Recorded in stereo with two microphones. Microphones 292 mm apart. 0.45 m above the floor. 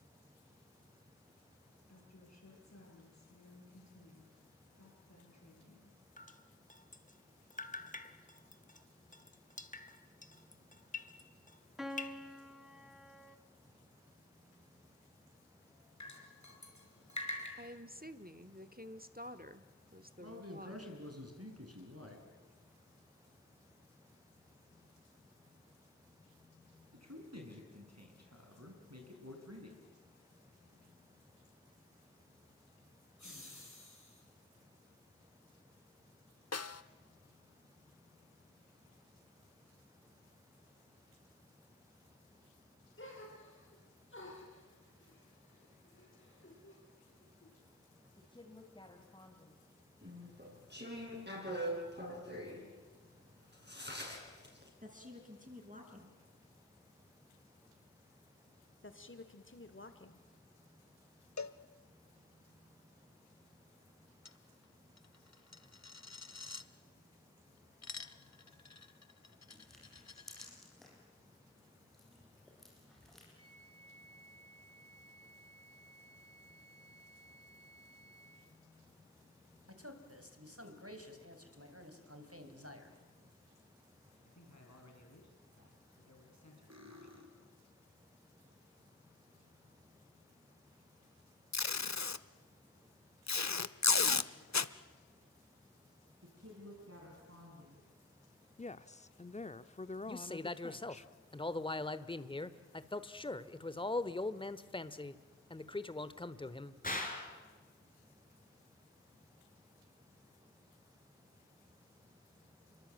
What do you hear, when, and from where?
1.9 s a woman speaking: 65° left (ahead or behind), 8.5 m
6.2 s dripping: 25° left (ahead or behind), 1.3 m
11.8 s a piano: centre (ahead or behind), 1.7 m
16.0 s dripping: 75° left (ahead or behind), 5 m
17.6 s a woman speaking: 30° right (ahead or behind), 1.1 m
20.2 s a man speaking: 55° right (ahead or behind), 5.5 m
26.9 s a man speaking: 65° right (ahead or behind), 5 m
33.2 s laughter: 75° left (ahead or behind), 5 m
36.5 s a snare drum: 60° left (ahead or behind), 0.8 m
43.0 s a gasp: 45° left (ahead or behind), 7.5 m
48.2 s a woman speaking: 15° left (ahead or behind), 2.5 m
50.0 s chewing: 35° right (ahead or behind), 5.5 m
54.8 s a woman speaking: 25° right (ahead or behind), 5.5 m
58.8 s a woman speaking: 45° left (ahead or behind), 1.5 m
61.4 s a cowbell: 70° left (ahead or behind), 0.9 m
64.2 s a dropped coin: 65° left (ahead or behind), 1.0 m
69.5 s crushing: centre (ahead or behind), 7 m
73.4 s a flute: 55° right (ahead or behind), 7 m
79.7 s a man speaking: 55° right (ahead or behind), 3.5 m
84.2 s a man speaking: 70° left (ahead or behind), 4.5 m
86.7 s cutlery clinking: 65° right (ahead or behind), 4 m
91.5 s tape being pulled: 70° left (ahead or behind), 0.8 m
96.2 s a woman speaking: 55° right (ahead or behind), 4.5 m
98.6 s a woman speaking: 25° left (ahead or behind), 0.7 m
100.1 s a man speaking: 15° left (ahead or behind), 1.1 m
106.8 s a gunshot: 30° left (ahead or behind), 3.5 m